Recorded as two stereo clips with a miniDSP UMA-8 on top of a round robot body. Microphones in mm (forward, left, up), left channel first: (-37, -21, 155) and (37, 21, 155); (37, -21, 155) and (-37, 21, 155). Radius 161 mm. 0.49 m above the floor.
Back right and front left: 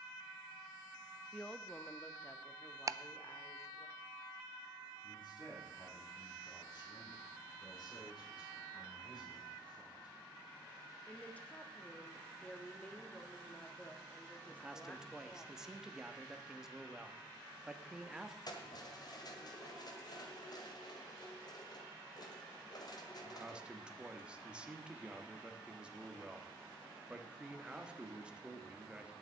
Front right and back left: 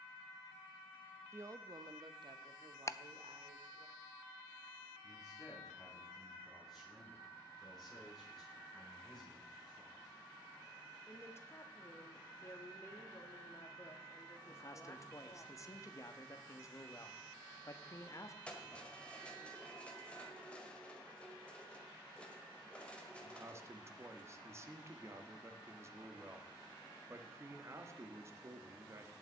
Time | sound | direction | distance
1.3 | a woman speaking | 125° left | 0.8 m
2.9 | ticking | 5° left | 0.6 m
5.0 | a man speaking | 120° right | 8.5 m
11.1 | a woman speaking | 80° right | 1.6 m
14.5 | a man speaking | 50° right | 1.3 m
18.5 | keys jangling | 110° right | 1.6 m
23.2 | a man speaking | 105° left | 1.6 m